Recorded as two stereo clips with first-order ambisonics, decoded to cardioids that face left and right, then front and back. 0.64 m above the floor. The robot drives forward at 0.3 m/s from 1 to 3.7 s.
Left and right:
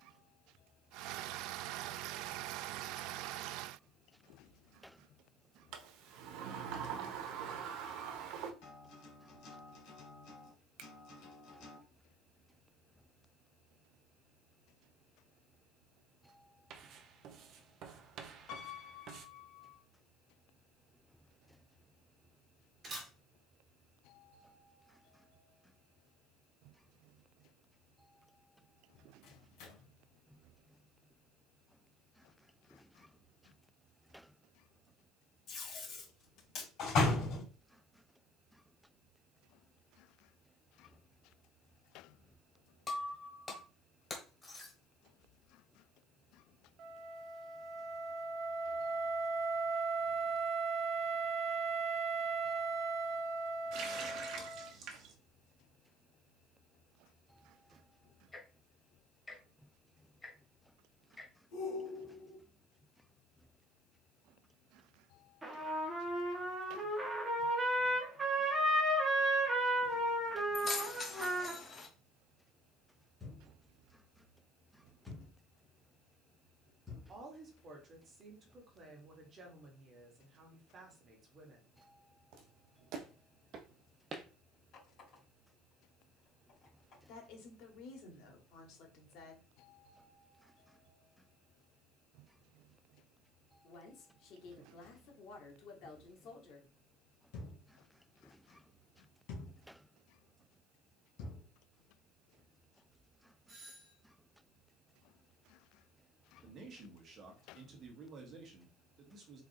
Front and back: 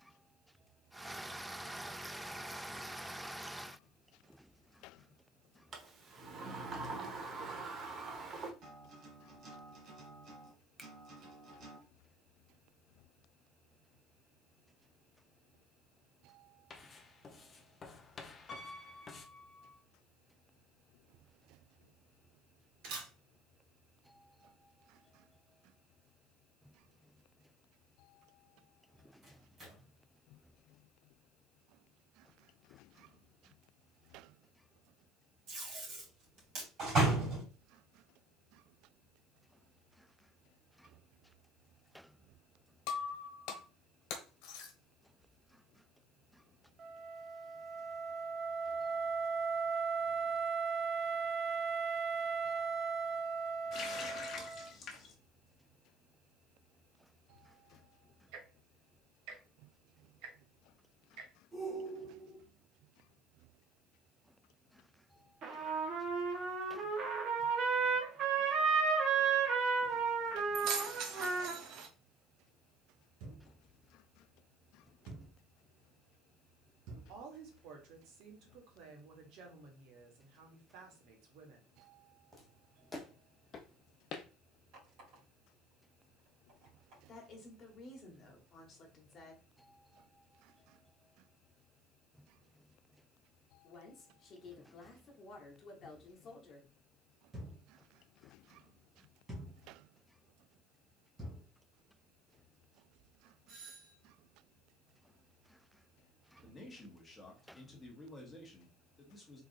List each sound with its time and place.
5.7 s a sliding door: 115° right, 0.7 m
8.6 s a guitar: 125° left, 1.4 m
10.8 s a finger snap: 95° right, 0.6 m
16.7 s writing: 65° right, 0.6 m
18.5 s a piano: 70° left, 1.1 m
22.8 s a camera shutter: 155° right, 1.8 m
29.2 s a microwave: 110° left, 1.8 m
35.5 s tape being pulled: 140° left, 2.5 m
36.8 s a door slam: 130° left, 3 m
42.9 s breaking glass: 15° left, 1.1 m
46.8 s a flute: 125° right, 0.6 m
53.7 s a running tap: 55° right, 1.0 m
58.3 s ticking: 165° left, 0.9 m
61.5 s a shout: 95° left, 2 m
65.4 s a trumpet: 160° right, 1.0 m
70.5 s keys jangling: 155° left, 0.8 m
73.2 s a thud: 170° left, 1.9 m
77.1 s a woman speaking: 155° right, 1.4 m
82.3 s footsteps: 95° right, 1.4 m; by 84.2 s 15° right, 0.9 m
84.7 s a running tap: 140° left, 2.5 m
87.1 s a woman speaking: 60° left, 1.5 m
93.6 s a woman speaking: 60° left, 1.6 m
97.3 s a thud: 100° left, 1.8 m
103.5 s a doorbell: 150° right, 2 m
106.4 s a man speaking: 70° right, 1.2 m